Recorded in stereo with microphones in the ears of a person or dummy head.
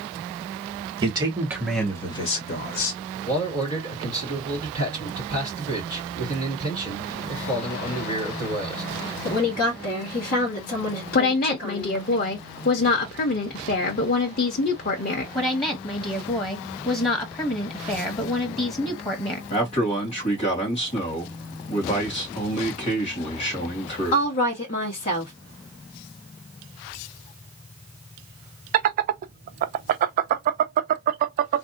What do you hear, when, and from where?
1.0 s a man speaking: 30° right (ahead or behind), 1.1 m; by 3.0 s 50° left (ahead or behind), 1.2 m
3.3 s a man speaking: 35° left (ahead or behind), 2.5 m
9.2 s a woman speaking: 45° left (ahead or behind), 1.7 m
11.2 s a woman speaking: 55° left (ahead or behind), 0.7 m
15.3 s a woman speaking: 25° left (ahead or behind), 0.7 m
19.5 s a man speaking: 30° left (ahead or behind), 2.0 m
24.1 s a woman speaking: 40° left (ahead or behind), 1.7 m
28.7 s laughter: 50° right (ahead or behind), 0.5 m